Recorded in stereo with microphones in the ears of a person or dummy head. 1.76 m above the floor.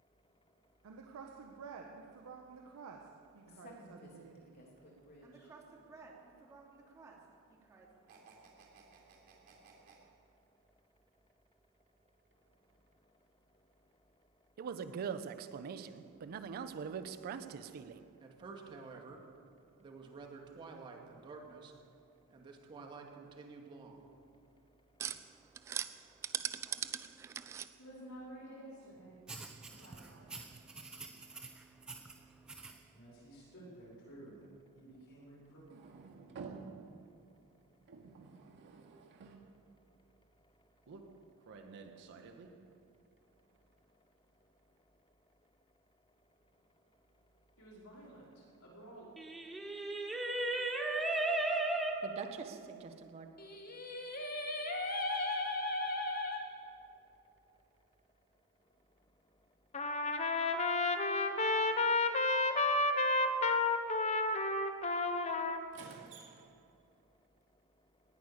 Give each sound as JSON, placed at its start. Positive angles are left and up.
{"t": 0.8, "sound": "a woman speaking", "side_deg": -80, "distance_m": 1.4}
{"t": 3.5, "sound": "a woman speaking", "side_deg": 50, "distance_m": 3.0}
{"t": 5.2, "sound": "a woman speaking", "side_deg": -15, "distance_m": 3.0}
{"t": 8.1, "sound": "a squeak", "side_deg": -50, "distance_m": 3.5}
{"t": 14.6, "sound": "a man speaking", "side_deg": -50, "distance_m": 1.1}
{"t": 18.2, "sound": "a man speaking", "side_deg": -25, "distance_m": 2.5}
{"t": 25.0, "sound": "tapping", "side_deg": -15, "distance_m": 0.5}
{"t": 27.8, "sound": "a woman speaking", "side_deg": 90, "distance_m": 5.0}
{"t": 29.3, "sound": "writing", "side_deg": -5, "distance_m": 1.0}
{"t": 32.9, "sound": "a man speaking", "side_deg": 70, "distance_m": 7.0}
{"t": 35.7, "sound": "a sliding door", "side_deg": -55, "distance_m": 1.8}
{"t": 40.9, "sound": "a man speaking", "side_deg": -60, "distance_m": 1.7}
{"t": 47.6, "sound": "a woman speaking", "side_deg": 80, "distance_m": 5.5}
{"t": 49.2, "sound": "singing", "side_deg": 0, "distance_m": 1.5}
{"t": 52.0, "sound": "a woman speaking", "side_deg": -35, "distance_m": 1.5}
{"t": 53.4, "sound": "singing", "side_deg": 45, "distance_m": 1.2}
{"t": 59.7, "sound": "a trumpet", "side_deg": 35, "distance_m": 0.9}
{"t": 65.7, "sound": "a squeak", "side_deg": -60, "distance_m": 3.0}